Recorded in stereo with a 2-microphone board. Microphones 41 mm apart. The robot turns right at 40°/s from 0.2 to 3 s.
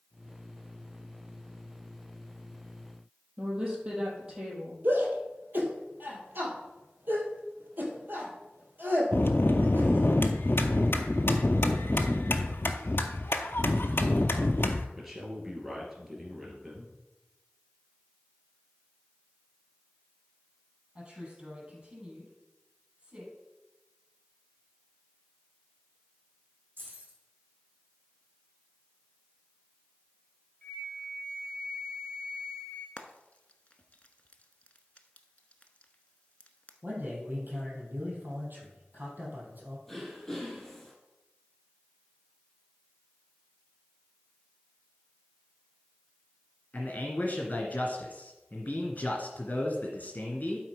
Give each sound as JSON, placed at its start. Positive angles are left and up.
{"t": 3.4, "sound": "a woman speaking", "side_deg": -30, "distance_m": 3.5}
{"t": 4.8, "sound": "a shout", "side_deg": -50, "distance_m": 3.0}
{"t": 9.1, "sound": "a bell", "side_deg": 65, "distance_m": 0.8}
{"t": 15.0, "sound": "a man speaking", "side_deg": -10, "distance_m": 2.5}
{"t": 20.9, "sound": "a woman speaking", "side_deg": -20, "distance_m": 4.5}
{"t": 26.8, "sound": "keys jangling", "side_deg": -60, "distance_m": 4.0}
{"t": 30.6, "sound": "a flute", "side_deg": 25, "distance_m": 2.0}
{"t": 33.0, "sound": "frying", "side_deg": 30, "distance_m": 0.9}
{"t": 36.8, "sound": "a man speaking", "side_deg": -50, "distance_m": 4.5}
{"t": 39.9, "sound": "throat clearing", "side_deg": 5, "distance_m": 3.0}
{"t": 46.7, "sound": "a man speaking", "side_deg": 40, "distance_m": 2.0}